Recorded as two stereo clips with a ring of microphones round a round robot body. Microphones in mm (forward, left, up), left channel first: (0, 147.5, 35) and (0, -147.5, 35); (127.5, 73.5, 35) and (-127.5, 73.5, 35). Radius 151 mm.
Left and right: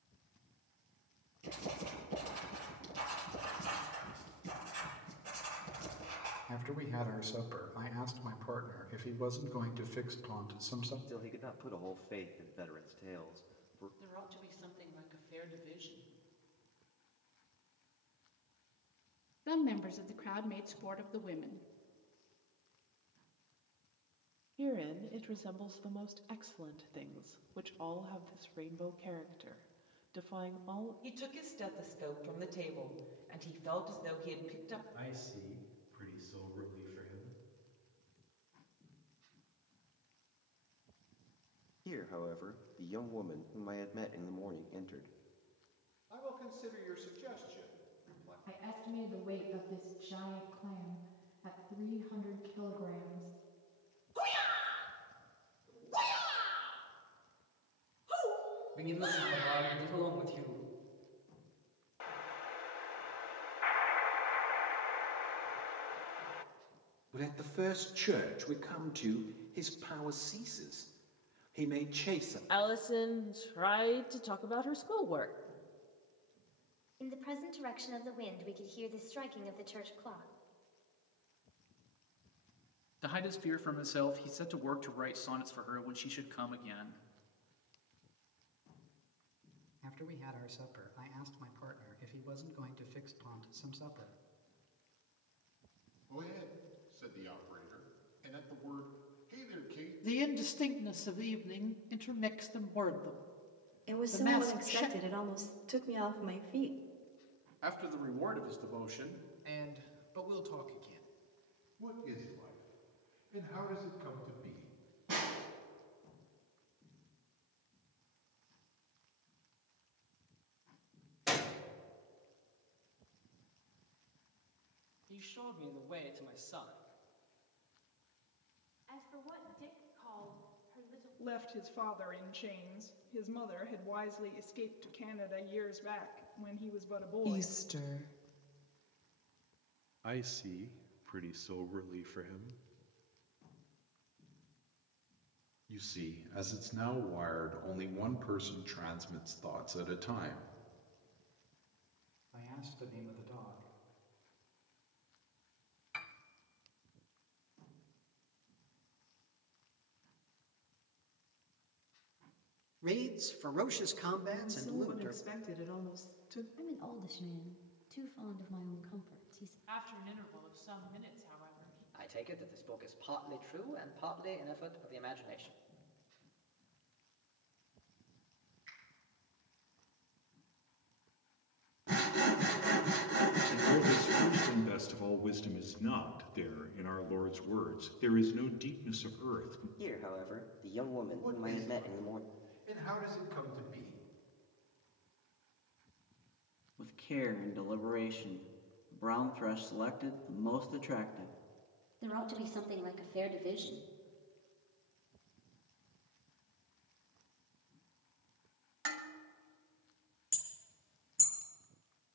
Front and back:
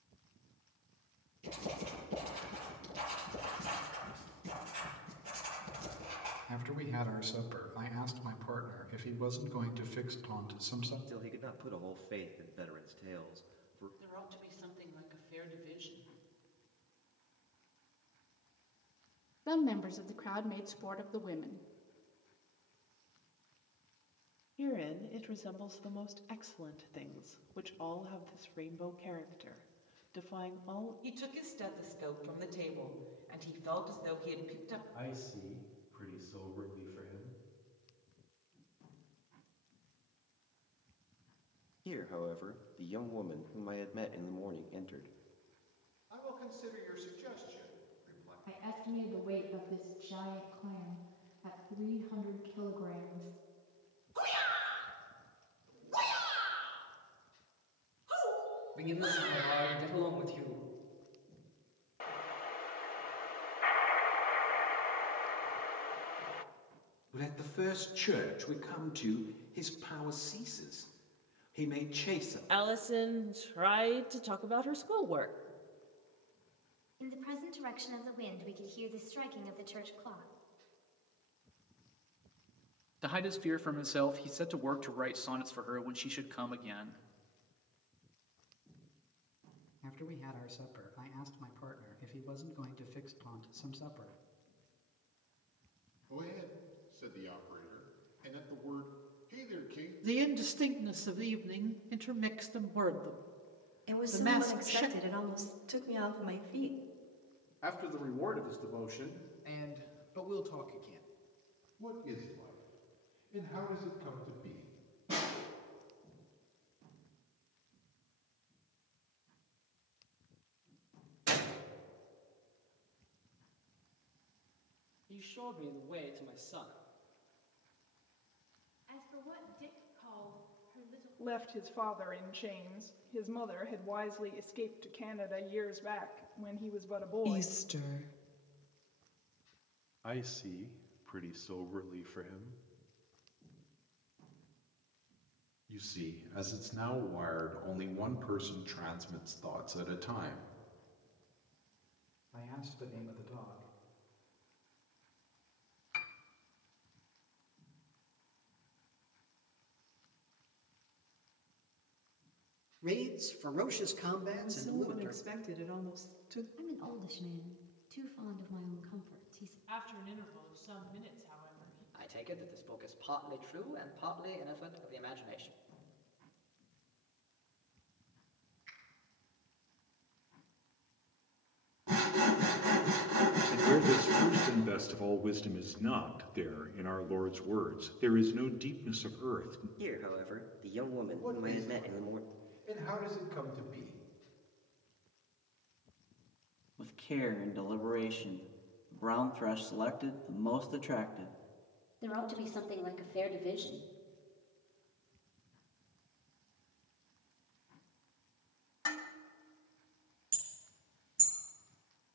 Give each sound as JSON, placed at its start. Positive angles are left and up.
{"t": 1.4, "sound": "writing", "azimuth_deg": -130, "distance_m": 6.0}
{"t": 6.5, "sound": "a man speaking", "azimuth_deg": -170, "distance_m": 2.0}
{"t": 11.1, "sound": "a man speaking", "azimuth_deg": 170, "distance_m": 0.8}
{"t": 14.0, "sound": "a woman speaking", "azimuth_deg": -160, "distance_m": 3.5}
{"t": 19.5, "sound": "a woman speaking", "azimuth_deg": 65, "distance_m": 1.0}
{"t": 24.6, "sound": "a woman speaking", "azimuth_deg": -30, "distance_m": 0.9}
{"t": 31.0, "sound": "a woman speaking", "azimuth_deg": -155, "distance_m": 3.0}
{"t": 34.9, "sound": "a man speaking", "azimuth_deg": -80, "distance_m": 4.0}
{"t": 41.9, "sound": "a man speaking", "azimuth_deg": 35, "distance_m": 0.8}
{"t": 46.1, "sound": "a man speaking", "azimuth_deg": -160, "distance_m": 3.5}
{"t": 48.5, "sound": "a woman speaking", "azimuth_deg": -140, "distance_m": 4.0}
{"t": 54.1, "sound": "a shout", "azimuth_deg": -160, "distance_m": 7.0}
{"t": 58.8, "sound": "a man speaking", "azimuth_deg": -130, "distance_m": 7.0}
{"t": 62.0, "sound": "an explosion", "azimuth_deg": 55, "distance_m": 0.9}
{"t": 67.1, "sound": "a man speaking", "azimuth_deg": -40, "distance_m": 1.2}
{"t": 72.5, "sound": "a woman speaking", "azimuth_deg": 145, "distance_m": 0.6}
{"t": 77.0, "sound": "a woman speaking", "azimuth_deg": 180, "distance_m": 2.5}
{"t": 83.0, "sound": "a man speaking", "azimuth_deg": 95, "distance_m": 1.0}
{"t": 89.8, "sound": "a man speaking", "azimuth_deg": -65, "distance_m": 2.0}
{"t": 96.1, "sound": "a man speaking", "azimuth_deg": -115, "distance_m": 4.5}
{"t": 100.0, "sound": "a man speaking", "azimuth_deg": 150, "distance_m": 1.1}
{"t": 103.9, "sound": "a woman speaking", "azimuth_deg": -155, "distance_m": 2.0}
{"t": 107.6, "sound": "a man speaking", "azimuth_deg": -80, "distance_m": 1.6}
{"t": 109.5, "sound": "a man speaking", "azimuth_deg": -60, "distance_m": 2.0}
{"t": 111.8, "sound": "a man speaking", "azimuth_deg": -110, "distance_m": 5.5}
{"t": 115.1, "sound": "a snare drum", "azimuth_deg": -110, "distance_m": 4.0}
{"t": 121.3, "sound": "a gunshot", "azimuth_deg": 180, "distance_m": 1.3}
{"t": 125.1, "sound": "a man speaking", "azimuth_deg": -115, "distance_m": 2.5}
{"t": 128.9, "sound": "a woman speaking", "azimuth_deg": -140, "distance_m": 3.0}
{"t": 131.2, "sound": "a woman speaking", "azimuth_deg": 80, "distance_m": 0.8}
{"t": 137.2, "sound": "a woman speaking", "azimuth_deg": 30, "distance_m": 0.6}
{"t": 140.0, "sound": "a man speaking", "azimuth_deg": -85, "distance_m": 0.6}
{"t": 145.7, "sound": "a man speaking", "azimuth_deg": -140, "distance_m": 1.2}
{"t": 152.3, "sound": "a man speaking", "azimuth_deg": -85, "distance_m": 3.0}
{"t": 155.9, "sound": "a piano", "azimuth_deg": -5, "distance_m": 1.0}
{"t": 162.8, "sound": "a man speaking", "azimuth_deg": -130, "distance_m": 1.0}
{"t": 164.3, "sound": "a woman speaking", "azimuth_deg": 135, "distance_m": 1.6}
{"t": 166.6, "sound": "a woman speaking", "azimuth_deg": 170, "distance_m": 2.5}
{"t": 169.7, "sound": "a woman speaking", "azimuth_deg": -110, "distance_m": 3.5}
{"t": 171.9, "sound": "a man speaking", "azimuth_deg": -140, "distance_m": 1.7}
{"t": 178.7, "sound": "a finger snap", "azimuth_deg": -135, "distance_m": 6.0}
{"t": 181.9, "sound": "sawing", "azimuth_deg": -145, "distance_m": 1.3}
{"t": 183.5, "sound": "a man speaking", "azimuth_deg": 100, "distance_m": 1.2}
{"t": 189.8, "sound": "a man speaking", "azimuth_deg": 165, "distance_m": 1.4}
{"t": 191.2, "sound": "a man speaking", "azimuth_deg": -90, "distance_m": 6.5}
{"t": 196.8, "sound": "a man speaking", "azimuth_deg": 50, "distance_m": 1.0}
{"t": 202.0, "sound": "a woman speaking", "azimuth_deg": -65, "distance_m": 1.6}
{"t": 208.8, "sound": "dishes clattering", "azimuth_deg": -80, "distance_m": 2.5}
{"t": 210.3, "sound": "hammering", "azimuth_deg": 180, "distance_m": 5.0}